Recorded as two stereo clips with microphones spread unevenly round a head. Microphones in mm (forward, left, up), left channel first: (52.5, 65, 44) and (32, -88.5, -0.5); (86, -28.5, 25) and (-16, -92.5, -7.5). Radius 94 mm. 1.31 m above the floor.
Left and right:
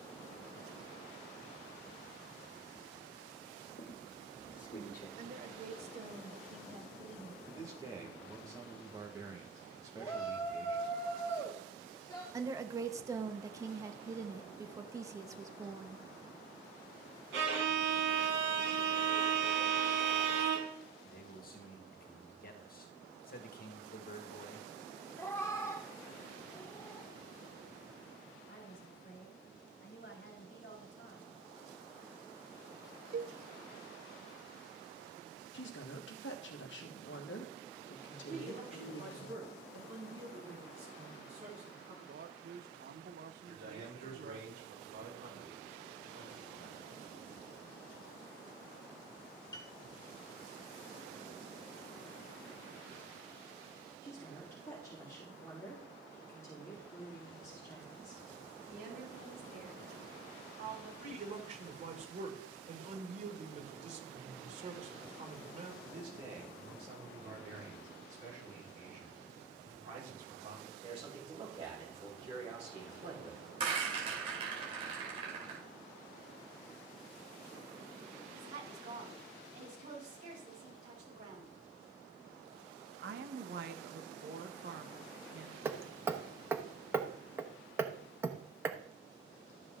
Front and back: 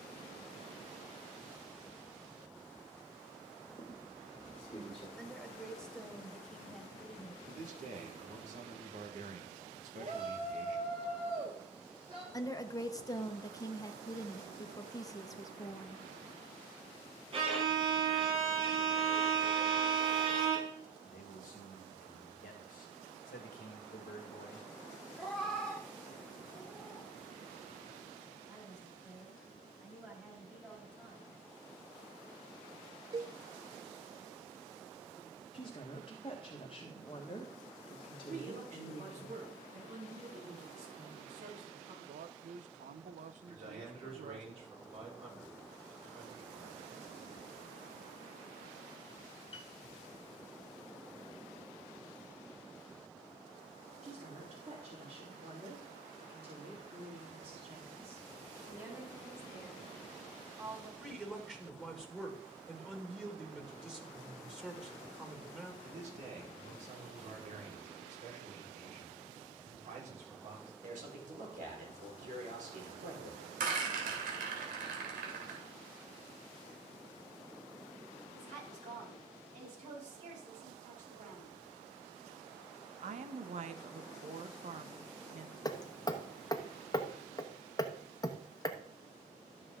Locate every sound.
3.8 s a squeak: 80° left, 1.6 m
5.2 s a woman speaking: 55° right, 1.9 m
7.5 s a man speaking: 170° right, 1.8 m
10.0 s a shout: 150° left, 4 m
12.3 s a woman speaking: 30° right, 1.0 m
17.3 s a violin: 105° right, 3.5 m
21.0 s a man speaking: 55° left, 1.8 m
25.1 s a cat meowing: 85° left, 1.0 m
28.5 s a woman speaking: 125° left, 2.5 m
33.1 s a cowbell: 100° right, 0.6 m
35.5 s a woman speaking: 95° left, 1.5 m
38.3 s a man speaking: 150° right, 3.5 m
42.1 s a man speaking: 135° right, 0.8 m
43.5 s a man speaking: 115° right, 7 m
49.5 s a piano: 40° left, 2 m
54.0 s a woman speaking: 160° left, 4 m
58.7 s a woman speaking: 85° right, 4.5 m
61.0 s a man speaking: 65° right, 2 m
65.8 s a man speaking: 140° right, 4 m
70.8 s a man speaking: 160° right, 4.5 m
73.6 s a rattle: 165° right, 2.5 m
78.3 s a woman speaking: 140° right, 6.5 m
83.0 s a woman speaking: 130° right, 1.1 m
85.7 s hammering: 20° right, 1.0 m